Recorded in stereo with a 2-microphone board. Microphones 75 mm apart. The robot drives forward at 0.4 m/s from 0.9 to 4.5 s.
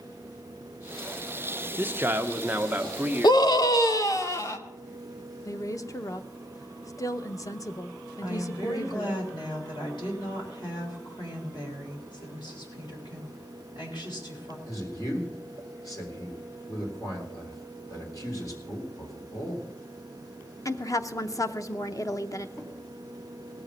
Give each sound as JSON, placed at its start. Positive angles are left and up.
{"t": 1.8, "sound": "a man speaking", "side_deg": -25, "distance_m": 0.9}
{"t": 3.2, "sound": "a scream", "side_deg": 65, "distance_m": 0.9}
{"t": 5.5, "sound": "a woman speaking", "side_deg": 50, "distance_m": 0.7}
{"t": 8.2, "sound": "a woman speaking", "side_deg": 80, "distance_m": 3.5}
{"t": 14.7, "sound": "a man speaking", "side_deg": 50, "distance_m": 3.5}
{"t": 20.6, "sound": "a woman speaking", "side_deg": 50, "distance_m": 0.7}
{"t": 22.6, "sound": "a drawer", "side_deg": 45, "distance_m": 4.0}